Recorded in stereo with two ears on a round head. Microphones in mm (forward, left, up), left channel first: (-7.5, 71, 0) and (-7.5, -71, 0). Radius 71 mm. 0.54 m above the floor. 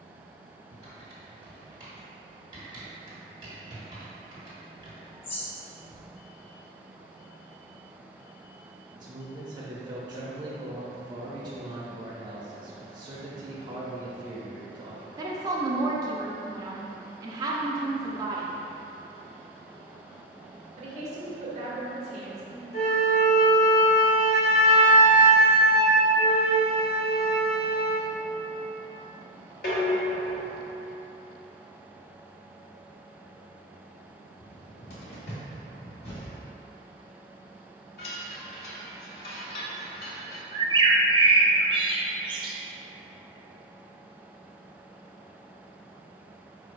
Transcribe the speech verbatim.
Its movements have been felt trembling along far between hardcore analysis, with certainty hardly inferior to thought. Better phone the morgue you were calling on, and have them come for the body. But he hastily put back Rickard's hands and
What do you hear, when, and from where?
0.7 s typing on a keyboard: 30° right (ahead or behind), 1.9 m
4.8 s a bird: 45° left (ahead or behind), 1.1 m
8.9 s a man speaking: 30° right (ahead or behind), 0.8 m
15.2 s a woman speaking: 25° right (ahead or behind), 0.6 m
20.8 s a woman speaking: 45° right (ahead or behind), 1.4 m
22.7 s a flute: 65° left (ahead or behind), 1.5 m
29.6 s dishes clattering: 65° left (ahead or behind), 1.5 m
34.4 s a cupboard door: 80° left, 1.3 m
38.0 s a chime: 70° left (ahead or behind), 1.0 m
40.5 s a bird: 35° right (ahead or behind), 0.6 m